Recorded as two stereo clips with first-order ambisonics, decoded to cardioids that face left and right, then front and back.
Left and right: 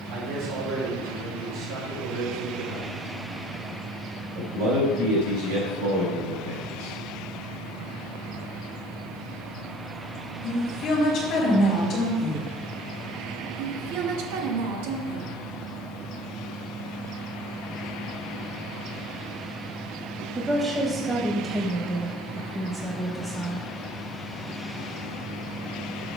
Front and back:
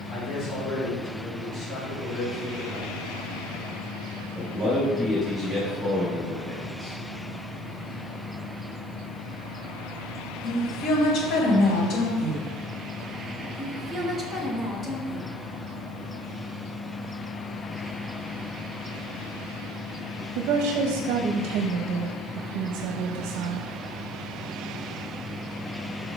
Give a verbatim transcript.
I guess already we started already. One of the deities yet falling in the hands. You feel much better now, don't you? You feel much better now, don't you? The Rocher study came with the Queen's level design.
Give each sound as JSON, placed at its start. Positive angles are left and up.
{"t": 0.1, "sound": "a man speaking", "azimuth_deg": -65, "distance_m": 3.5}
{"t": 4.3, "sound": "a man speaking", "azimuth_deg": -100, "distance_m": 3.0}
{"t": 10.4, "sound": "a woman speaking", "azimuth_deg": 45, "distance_m": 2.0}
{"t": 13.6, "sound": "a woman speaking", "azimuth_deg": -85, "distance_m": 1.4}
{"t": 20.4, "sound": "a woman speaking", "azimuth_deg": -170, "distance_m": 0.7}